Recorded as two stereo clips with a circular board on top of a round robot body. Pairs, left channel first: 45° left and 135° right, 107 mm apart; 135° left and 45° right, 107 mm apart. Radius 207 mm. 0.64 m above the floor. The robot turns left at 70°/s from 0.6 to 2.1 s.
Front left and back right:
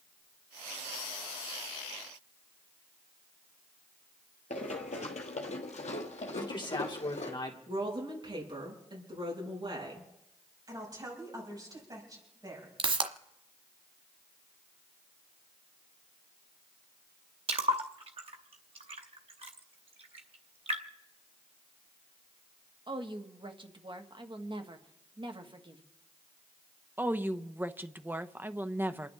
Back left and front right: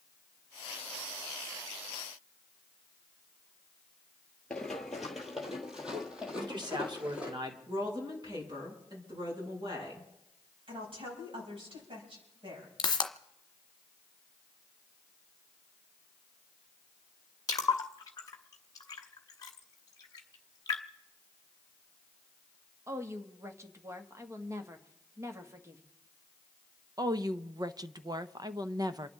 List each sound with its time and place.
4.5 s running footsteps: 55° left, 0.8 m; by 7.3 s 35° left, 2 m
6.3 s a man speaking: straight ahead, 2.5 m
7.7 s a woman speaking: 95° right, 6.5 m
10.7 s a woman speaking: 80° right, 6 m
12.8 s a pop: 170° right, 1.3 m
17.5 s a splash: 170° right, 0.7 m
22.9 s a woman speaking: 105° right, 1.8 m
27.0 s a woman speaking: 75° right, 1.1 m